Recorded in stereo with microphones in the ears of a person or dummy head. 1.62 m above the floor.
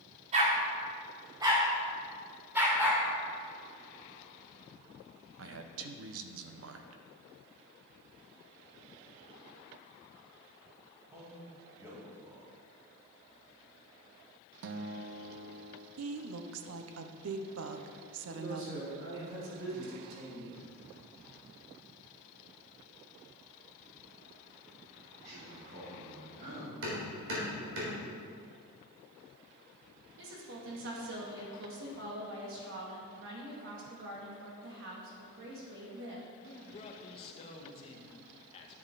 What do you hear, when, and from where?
0.3 s a dog barking: 35° right (ahead or behind), 1.9 m; by 3.0 s 5° right (ahead or behind), 2.5 m
5.4 s a man speaking: 80° right, 0.9 m
11.1 s a man speaking: 10° right (ahead or behind), 2.5 m
14.6 s a guitar: 70° right (ahead or behind), 0.7 m
16.0 s a woman speaking: 80° right, 0.8 m
18.4 s a man speaking: 85° right, 4 m
25.2 s a man speaking: 60° right (ahead or behind), 4 m
26.8 s hammering: 70° right (ahead or behind), 4 m
30.2 s a woman speaking: 70° right (ahead or behind), 2.5 m
36.4 s a man speaking: 30° left (ahead or behind), 1.3 m